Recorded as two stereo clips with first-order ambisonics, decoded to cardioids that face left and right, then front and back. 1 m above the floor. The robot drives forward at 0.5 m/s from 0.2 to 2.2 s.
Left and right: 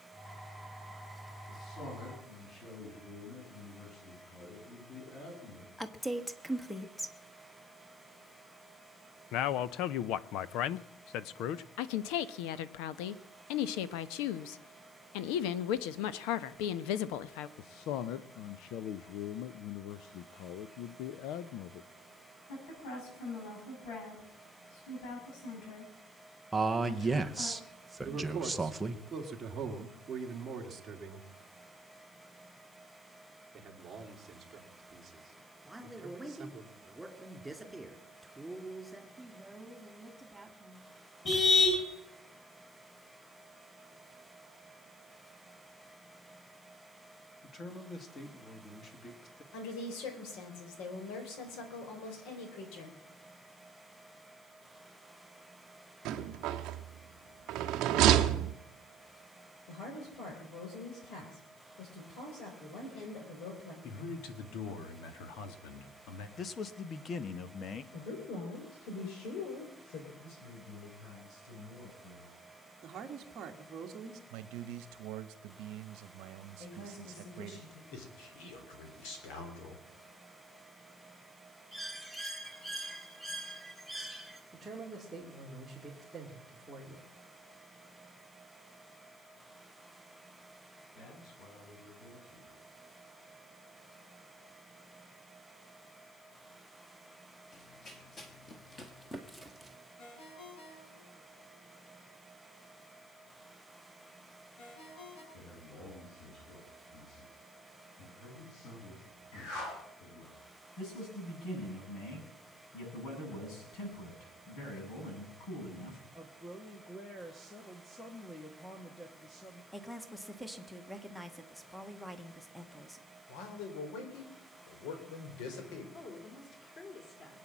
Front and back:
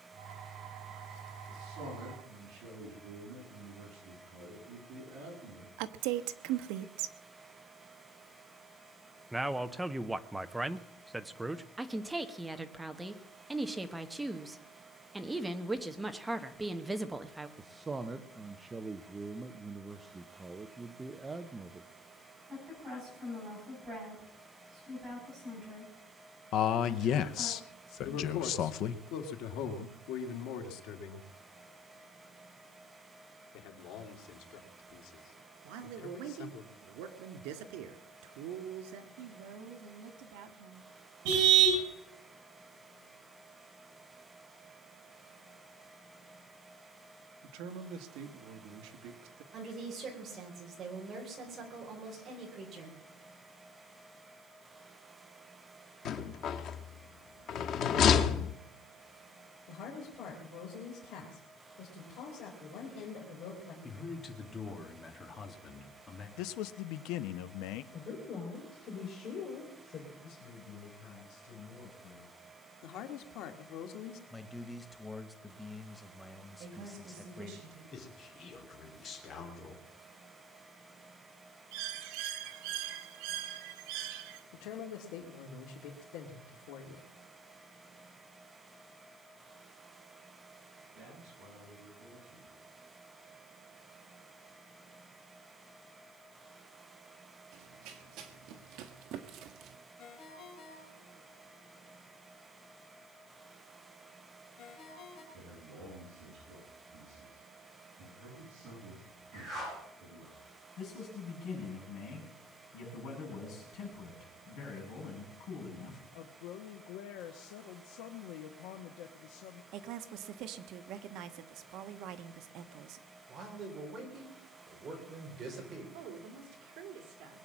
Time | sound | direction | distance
1.5 | a man speaking | 135° left | 9 m
5.8 | a woman speaking | straight behind | 1.0 m
9.3 | a man speaking | 95° left | 0.6 m
11.8 | a woman speaking | 95° left | 1.0 m
17.6 | a man speaking | 105° left | 0.8 m
22.5 | a woman speaking | 105° left | 9 m
26.5 | a man speaking | 15° right | 0.8 m
28.0 | a man speaking | 20° right | 2 m
33.5 | a man speaking | 20° right | 3 m
35.6 | a man speaking | 175° right | 2 m
39.2 | a woman speaking | 170° right | 1.8 m
41.2 | a car horn | 160° left | 5 m
47.4 | a man speaking | 160° left | 1.7 m
49.5 | a woman speaking | 115° left | 4 m
56.0 | a rattle | 50° right | 1.1 m
59.7 | a woman speaking | 45° left | 4 m
63.8 | a man speaking | 70° left | 2 m
66.4 | a man speaking | 25° left | 0.9 m
67.9 | a woman speaking | 55° left | 3.5 m
70.2 | a man speaking | 35° left | 6.5 m
72.8 | a woman speaking | 30° right | 1.8 m
74.3 | a man speaking | 85° right | 1.1 m
76.6 | a woman speaking | 135° left | 4.5 m
77.9 | a man speaking | 60° left | 3.5 m
81.7 | a bird | 175° left | 1.6 m
84.5 | a man speaking | 5° right | 2.5 m
91.0 | a man speaking | 130° left | 7 m
97.5 | running footsteps | 150° left | 2.5 m
100.0 | a ringtone | 45° left | 4.5 m
105.3 | a man speaking | 130° left | 8.5 m
109.3 | a whoosh | 105° left | 8.5 m
110.8 | a man speaking | 40° left | 7.5 m
116.1 | a woman speaking | 5° left | 1.2 m
119.7 | a woman speaking | straight behind | 1.1 m
123.3 | a man speaking | 115° left | 4 m
125.9 | a woman speaking | 150° left | 3.5 m